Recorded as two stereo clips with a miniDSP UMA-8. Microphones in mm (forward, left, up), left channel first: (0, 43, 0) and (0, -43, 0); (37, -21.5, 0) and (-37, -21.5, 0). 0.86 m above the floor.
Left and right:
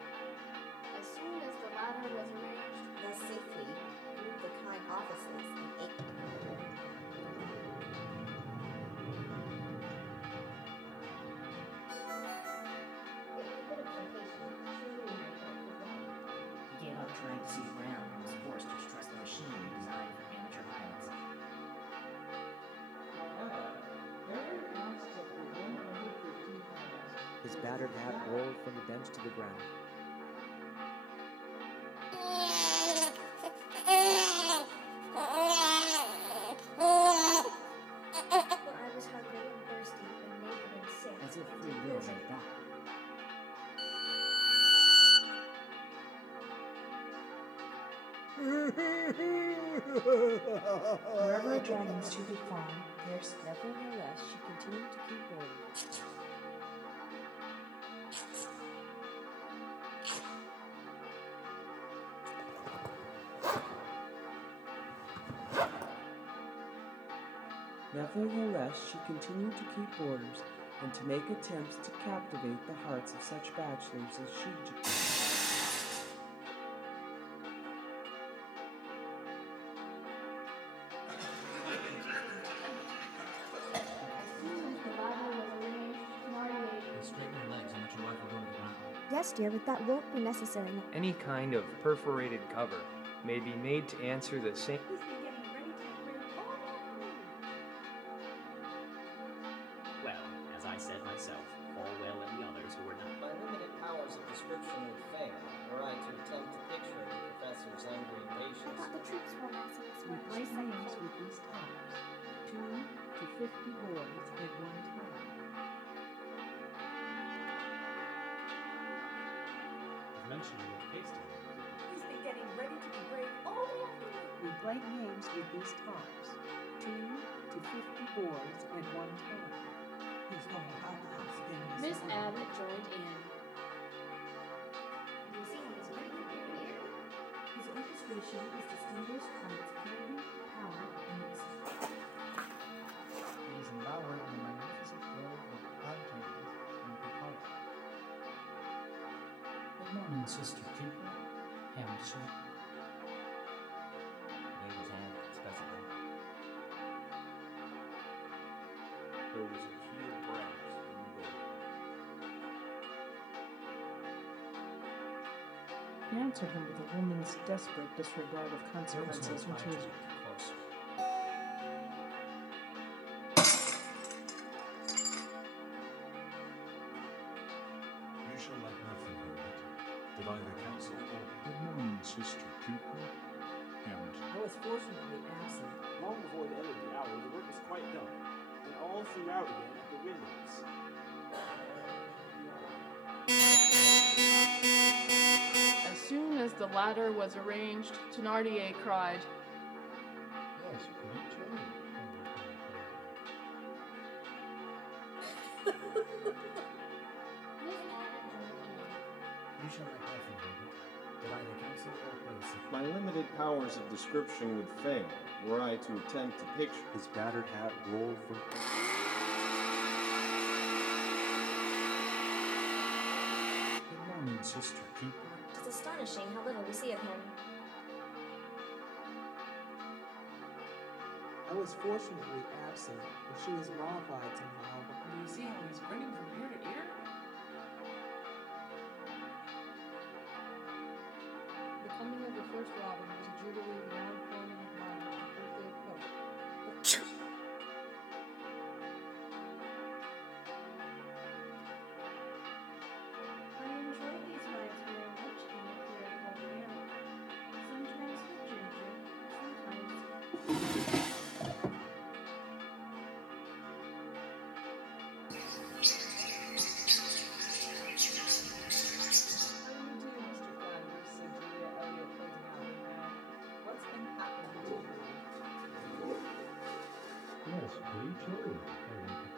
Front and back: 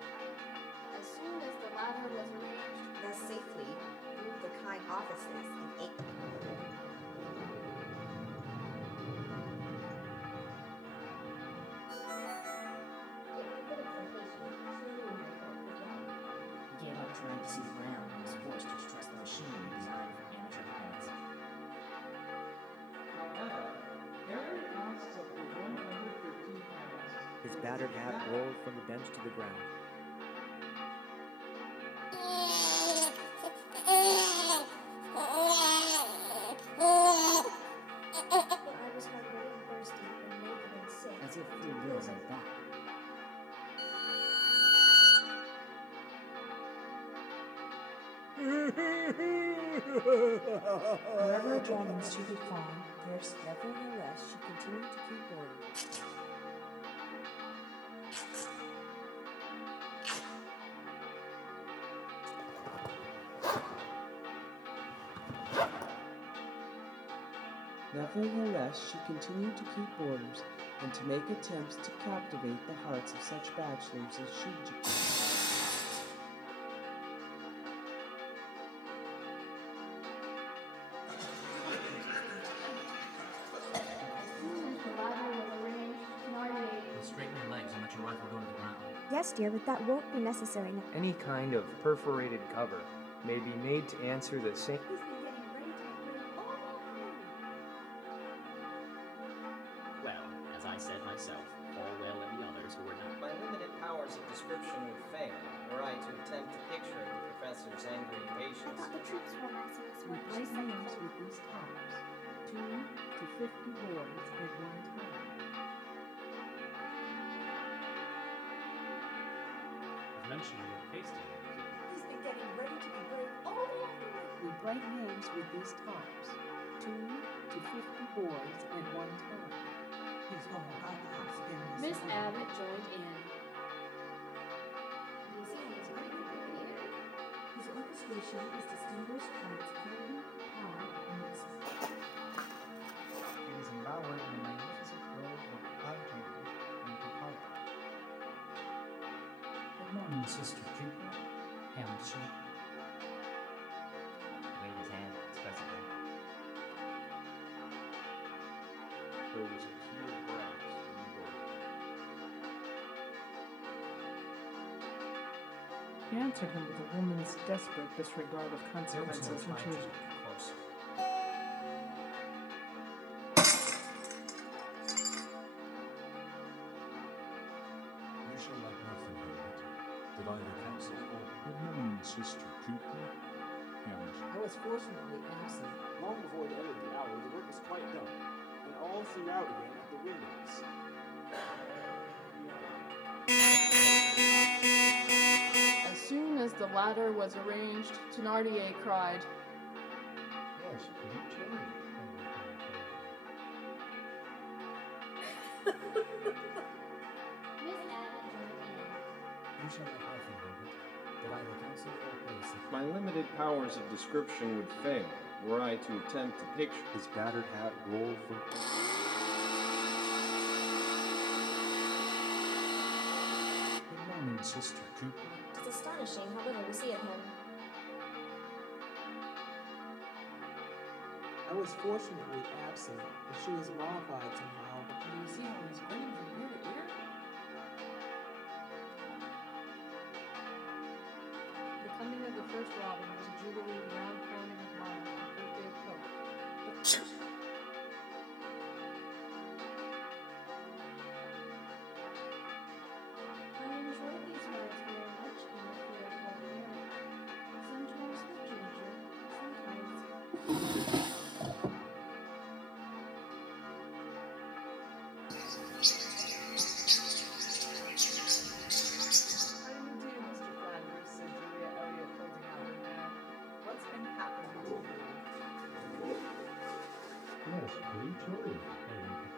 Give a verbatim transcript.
As soon as the ladder was arranged thus safely, moved the kind offices and ate them. He gave up trying to see the ground and was forced to trust the machinery designed for amateur pilots. However, every ounce of the one hundred fifty pounds. His battered hat rolled from the bench to the ground. As if free will like that. Wherever Dragons she could find, there's nevertheless she continued to keep order. Nevertheless, she continued to keep orders and to make attempts to captivate the hearts of such bachelors as she. Straighten your legs and let your wife go to the ground. Yes, dear, but that won't be necessary now. Any kind of perforated cover may be made to answer the same. Well, as I said myself, Falwell and the others who were not. My limited powers of description would fail were I to attempt to picture the professor's angry impatience. I thought the troops were massing us. We place names with these towers. Two to fifty boys at one time. Mentioning your hasty names. He's been getting ready to be brave all the afternoon. We break names with these tops. Two to fifty boys at one time. He's going to have to skin this. Miss Abbott joined in. The museum is very prepared. His orchestration is distinguished by its clarity, power, and excitement. It is embowered in a magnificent grove of plantains and papaya. Good morning, Sister Cooper. Hamlet, sir. Wave his hand, specifically. There was a clear brass in the road. He answered him with a woman's desperate disregard of consequences when she was close. You shall lack nothing, Hamlet. Did either counsel or... Good morning, Sister Cooper. Hamlet. I was fortunately absent. Long before the end of the hour, the work was quite done, and all flew out again at the windows. As soon as the ladder was arranged, Thénardier cried, Yes, pretty change. You shall not have from Herbert. Did either counsel or place? My limited powers of description would fail were I to attempt to picture. His battered hat rolled from. Good morning, Sister Cooper. It's astonishing how little we see of him. I was fortunately absent, but she was mollified somehow. Can you see how he's grinning from ear to ear? The coming of the first robin was a jubilee round forming of Mars and birthday of Pope. I enjoyed these rides very much in the clear cold air. Sometimes with ginger, sometimes. Yes, pretty true.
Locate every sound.
0.9 s a woman speaking: 40° right, 3 m; by 2.9 s 30° right, 5 m
3.0 s a woman speaking: 80° right, 4 m
6.0 s a sliding door: 130° right, 2.5 m
11.9 s a ringtone: 15° right, 6.5 m
13.4 s a woman speaking: 20° left, 3.5 m
16.7 s a man speaking: 15° right, 6.5 m
23.1 s a woman speaking: 80° right, 8.5 m
27.4 s a man speaking: 125° left, 0.6 m
32.1 s a baby crying: 10° right, 0.9 m
38.6 s a woman speaking: 15° left, 4 m
41.2 s a man speaking: 140° right, 1.2 m
43.8 s a violin: straight ahead, 1.0 m
48.4 s laughter: 135° left, 0.6 m
51.2 s a woman speaking: 10° right, 5.5 m
53.4 s a woman speaking: 30° right, 1.0 m
55.7 s tearing paper: 80° right, 4 m
62.4 s a zipper: 35° right, 2.5 m
67.9 s a woman speaking: 155° right, 0.9 m
74.8 s breaking glass: straight ahead, 3.5 m
81.1 s a cough: 15° right, 7.5 m
84.1 s a woman speaking: 50° right, 6.5 m
86.9 s a man speaking: 95° right, 6 m
89.1 s a woman speaking: 130° right, 0.6 m
90.9 s a man speaking: 10° left, 0.9 m
94.9 s a woman speaking: 10° right, 2 m
100.0 s a man speaking: 35° left, 1.7 m
103.2 s a man speaking: 95° right, 4 m
108.7 s a woman speaking: 40° right, 2.5 m
110.0 s a woman speaking: 10° right, 1.5 m
116.8 s a trumpet: 5° left, 6.5 m
120.2 s a man speaking: 90° right, 2.5 m
121.9 s a woman speaking: 20° right, 4.5 m
124.4 s a woman speaking: 145° left, 1.4 m
130.3 s a woman speaking: 40° right, 8 m
131.8 s a woman speaking: 40° left, 1.9 m
135.2 s a woman speaking: 5° left, 8.5 m
137.6 s a woman speaking: 10° right, 7 m
141.7 s footsteps: 30° right, 2.5 m; by 143.3 s 5° right, 2 m
143.4 s a man speaking: 50° right, 5.5 m
149.8 s a man speaking: 50° right, 4 m
154.5 s a man speaking: 100° right, 4 m
159.3 s a man speaking: 25° right, 3.5 m
166.1 s a woman speaking: 60° right, 1.3 m
168.9 s a man speaking: 60° right, 5 m
171.0 s a guitar: 45° right, 4.5 m
173.4 s breaking glass: 140° left, 1.4 m
178.2 s a man speaking: 5° left, 4 m
181.4 s a man speaking: 10° left, 0.7 m
184.3 s a woman speaking: 25° right, 3 m
186.0 s a man speaking: 25° left, 2.5 m
191.3 s a bicycle bell: 80° right, 2.5 m
193.3 s an alarm clock: 55° right, 8.5 m
195.8 s a woman speaking: 165° right, 1.1 m
200.6 s a man speaking: 100° right, 5 m
205.2 s a giggle: 70° right, 1.9 m
207.6 s a woman speaking: 90° right, 5.5 m
209.6 s a man speaking: 25° left, 3 m
212.7 s a man speaking: 115° left, 1.1 m
216.9 s a man speaking: 145° right, 1.6 m
218.5 s a blender: 15° left, 0.7 m
223.9 s a man speaking: 150° right, 2 m
225.5 s a woman speaking: 5° left, 3 m
231.5 s a woman speaking: 135° right, 1.9 m
235.0 s a woman speaking: straight ahead, 5 m
241.8 s a woman speaking: 95° right, 3.5 m
246.8 s a sneeze: straight ahead, 0.7 m
253.6 s a woman speaking: 15° right, 9 m
260.3 s a drawer: 175° left, 0.7 m
265.3 s a bird: 20° right, 3 m
269.6 s a woman speaking: 65° right, 4.5 m
274.4 s a toilet flushing: 45° right, 3 m
277.4 s a man speaking: 35° left, 2.5 m